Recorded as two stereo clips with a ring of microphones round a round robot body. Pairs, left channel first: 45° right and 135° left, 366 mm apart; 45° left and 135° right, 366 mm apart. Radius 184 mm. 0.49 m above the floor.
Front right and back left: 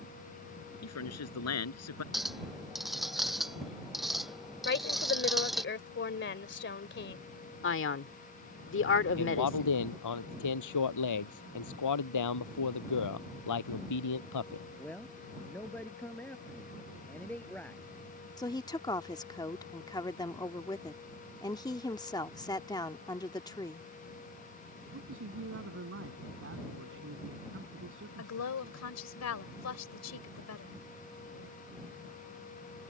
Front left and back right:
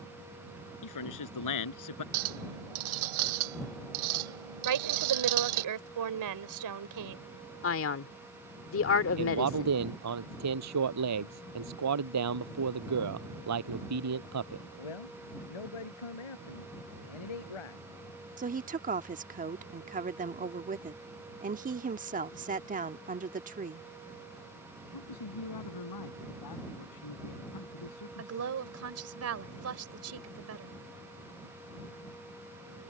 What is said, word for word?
He furnishes the land. Right into the middle of the earthborn men the stone came. Ion, the art of medicine. It waddled in on its ten short legs and squatted down before the girl like an obedient puppet. Well, nobody come after me, and it ain't right. So he took off his coat and covered them over with it, and he himself sat down under the tree. What was a year out of her life that battle where she was comfortably circumcised? A glow of conscious valor flushed the cheek of the veteran.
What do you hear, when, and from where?
0.8 s a man speaking: 5° left
2.1 s a clink: 135° right
4.7 s a woman speaking: 100° right
7.6 s a man speaking: straight ahead
9.2 s a man speaking: 85° right
14.8 s a man speaking: 40° left
18.4 s a woman speaking: 110° right
24.9 s a man speaking: 80° left
28.2 s a woman speaking: 90° right